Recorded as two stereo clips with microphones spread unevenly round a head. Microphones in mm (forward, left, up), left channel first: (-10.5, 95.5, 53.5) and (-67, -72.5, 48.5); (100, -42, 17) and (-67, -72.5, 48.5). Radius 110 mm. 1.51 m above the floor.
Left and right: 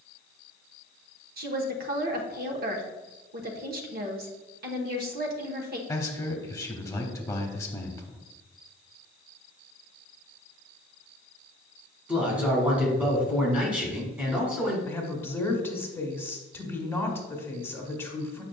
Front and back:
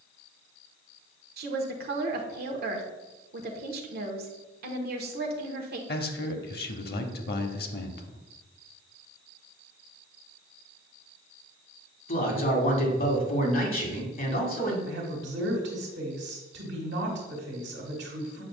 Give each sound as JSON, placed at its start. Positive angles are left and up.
{"t": 1.4, "sound": "a woman speaking", "azimuth_deg": -145, "distance_m": 1.0}
{"t": 5.9, "sound": "a man speaking", "azimuth_deg": 0, "distance_m": 0.9}
{"t": 12.1, "sound": "a man speaking", "azimuth_deg": -25, "distance_m": 2.0}
{"t": 14.9, "sound": "a woman speaking", "azimuth_deg": 150, "distance_m": 1.3}